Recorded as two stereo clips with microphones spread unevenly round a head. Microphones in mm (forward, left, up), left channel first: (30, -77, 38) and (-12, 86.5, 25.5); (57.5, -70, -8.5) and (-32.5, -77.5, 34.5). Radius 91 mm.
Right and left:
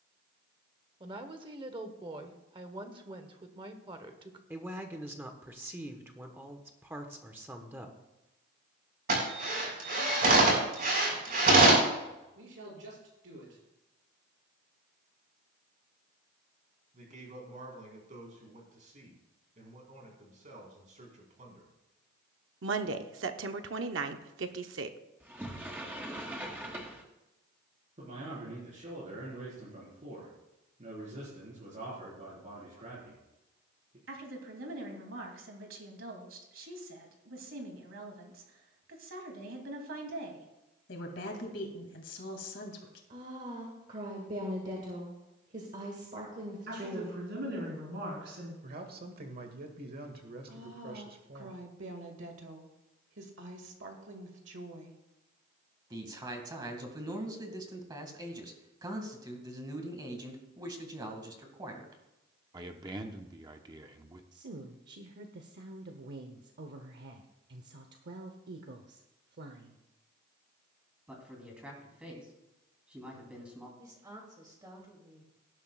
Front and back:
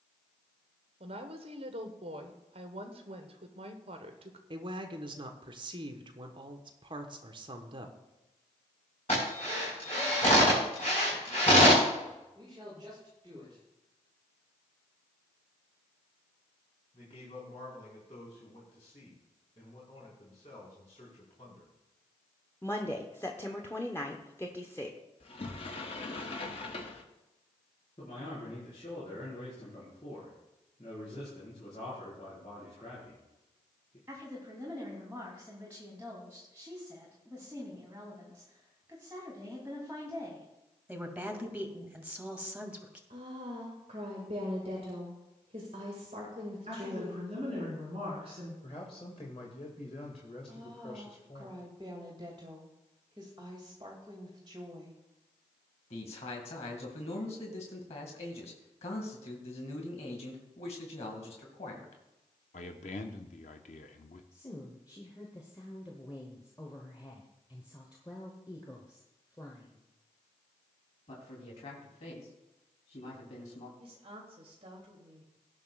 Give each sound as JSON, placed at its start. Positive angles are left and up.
{"t": 1.0, "sound": "a woman speaking", "azimuth_deg": 170, "distance_m": 1.1}
{"t": 4.5, "sound": "a man speaking", "azimuth_deg": -175, "distance_m": 1.2}
{"t": 9.1, "sound": "a drill", "azimuth_deg": 65, "distance_m": 6.5}
{"t": 12.3, "sound": "a man speaking", "azimuth_deg": 115, "distance_m": 6.5}
{"t": 16.9, "sound": "a man speaking", "azimuth_deg": 60, "distance_m": 4.5}
{"t": 22.6, "sound": "a woman speaking", "azimuth_deg": 90, "distance_m": 0.9}
{"t": 25.2, "sound": "a sliding door", "azimuth_deg": 25, "distance_m": 1.2}
{"t": 28.0, "sound": "a man speaking", "azimuth_deg": 55, "distance_m": 5.0}
{"t": 34.1, "sound": "a woman speaking", "azimuth_deg": 110, "distance_m": 3.0}
{"t": 40.9, "sound": "a woman speaking", "azimuth_deg": -100, "distance_m": 2.5}
{"t": 43.1, "sound": "a woman speaking", "azimuth_deg": 155, "distance_m": 1.9}
{"t": 46.7, "sound": "a woman speaking", "azimuth_deg": 130, "distance_m": 4.0}
{"t": 48.6, "sound": "a man speaking", "azimuth_deg": 70, "distance_m": 2.0}
{"t": 50.5, "sound": "a woman speaking", "azimuth_deg": 125, "distance_m": 2.0}
{"t": 55.9, "sound": "a man speaking", "azimuth_deg": 35, "distance_m": 2.0}
{"t": 62.5, "sound": "a man speaking", "azimuth_deg": 35, "distance_m": 0.9}
{"t": 64.3, "sound": "a woman speaking", "azimuth_deg": 75, "distance_m": 1.0}
{"t": 71.1, "sound": "a man speaking", "azimuth_deg": 20, "distance_m": 3.5}
{"t": 73.8, "sound": "a woman speaking", "azimuth_deg": 175, "distance_m": 2.5}